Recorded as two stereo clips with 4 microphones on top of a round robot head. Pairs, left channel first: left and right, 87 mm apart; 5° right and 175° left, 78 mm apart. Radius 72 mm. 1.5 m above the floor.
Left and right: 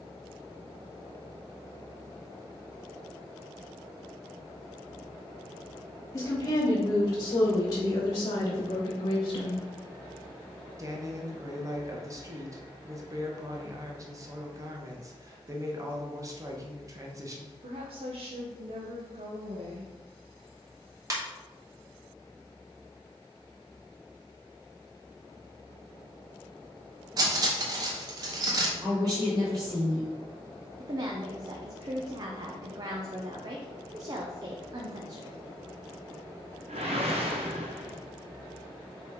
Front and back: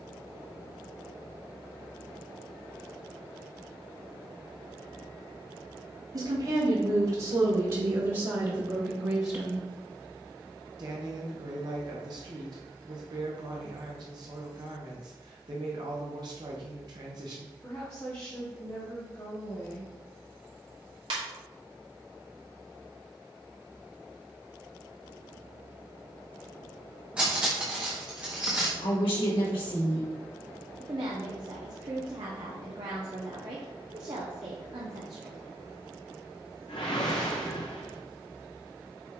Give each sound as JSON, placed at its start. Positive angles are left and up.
{"t": 6.1, "sound": "a woman speaking", "azimuth_deg": 150, "distance_m": 2.5}
{"t": 10.8, "sound": "a woman speaking", "azimuth_deg": -140, "distance_m": 1.4}
{"t": 17.6, "sound": "a woman speaking", "azimuth_deg": -70, "distance_m": 1.1}
{"t": 21.1, "sound": "a ringtone", "azimuth_deg": -140, "distance_m": 1.7}
{"t": 27.2, "sound": "cutlery clinking", "azimuth_deg": -110, "distance_m": 0.7}
{"t": 28.8, "sound": "a woman speaking", "azimuth_deg": -35, "distance_m": 2.5}
{"t": 30.8, "sound": "a woman speaking", "azimuth_deg": -135, "distance_m": 0.8}
{"t": 36.7, "sound": "a whoosh", "azimuth_deg": -55, "distance_m": 0.8}